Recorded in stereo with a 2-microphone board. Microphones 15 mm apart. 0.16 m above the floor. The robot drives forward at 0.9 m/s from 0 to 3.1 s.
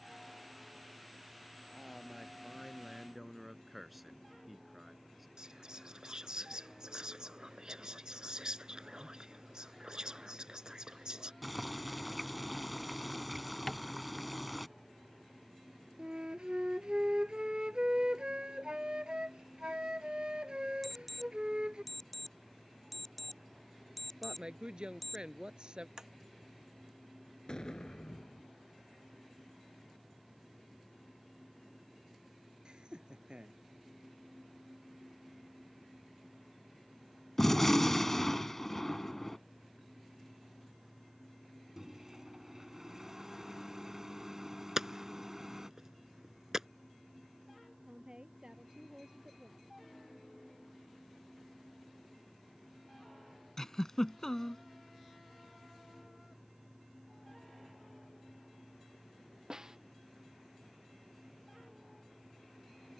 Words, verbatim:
Ah, my fine landowner of Kherson, he cried. But my good young friend, what's sev- Pompeii, saddle two horses at once.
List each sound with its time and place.
1.7 s a man speaking: centre (ahead or behind)
5.4 s whispering: 50° right (ahead or behind)
11.4 s boiling: centre (ahead or behind)
13.7 s tapping: 15° left (ahead or behind)
16.0 s a flute: 65° right (ahead or behind)
20.8 s an alarm: centre (ahead or behind)
24.2 s a woman speaking: 60° right (ahead or behind)
26.0 s tapping: 40° right (ahead or behind)
27.5 s an explosion: 50° left (ahead or behind)
32.6 s laughter: 60° right (ahead or behind)
37.4 s a gunshot: 20° left (ahead or behind)
41.8 s a microwave: 25° right (ahead or behind)
44.8 s hammering: 25° right (ahead or behind)
47.9 s a woman speaking: 60° right (ahead or behind)
53.6 s a giggle: 25° left (ahead or behind)
59.5 s a snare drum: 45° right (ahead or behind)